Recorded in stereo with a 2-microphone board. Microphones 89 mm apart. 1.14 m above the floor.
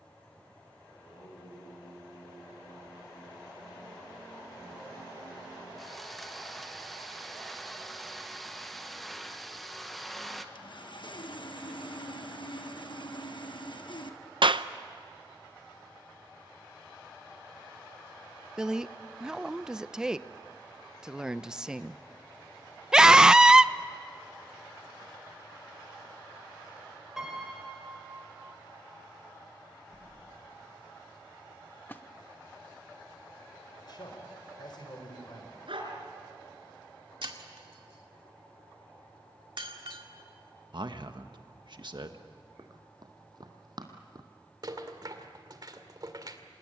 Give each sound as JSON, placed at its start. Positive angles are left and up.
{"t": 0.9, "sound": "singing", "side_deg": 85, "distance_m": 10.0}
{"t": 5.8, "sound": "sawing", "side_deg": 0, "distance_m": 1.2}
{"t": 10.6, "sound": "sawing", "side_deg": 65, "distance_m": 1.1}
{"t": 14.4, "sound": "a clap", "side_deg": -65, "distance_m": 0.6}
{"t": 18.6, "sound": "a woman speaking", "side_deg": -5, "distance_m": 0.6}
{"t": 22.9, "sound": "a scream", "side_deg": -5, "distance_m": 0.6}
{"t": 27.2, "sound": "a piano", "side_deg": -5, "distance_m": 6.0}
{"t": 29.9, "sound": "keys jangling", "side_deg": -80, "distance_m": 9.0}
{"t": 31.9, "sound": "a splash", "side_deg": 25, "distance_m": 0.9}
{"t": 33.9, "sound": "a man speaking", "side_deg": 55, "distance_m": 4.5}
{"t": 35.7, "sound": "a dog barking", "side_deg": -80, "distance_m": 4.0}
{"t": 37.2, "sound": "breaking glass", "side_deg": -65, "distance_m": 1.9}
{"t": 40.7, "sound": "a man speaking", "side_deg": -60, "distance_m": 1.4}
{"t": 42.6, "sound": "running footsteps", "side_deg": -50, "distance_m": 3.0}
{"t": 44.6, "sound": "a rattle", "side_deg": -50, "distance_m": 1.9}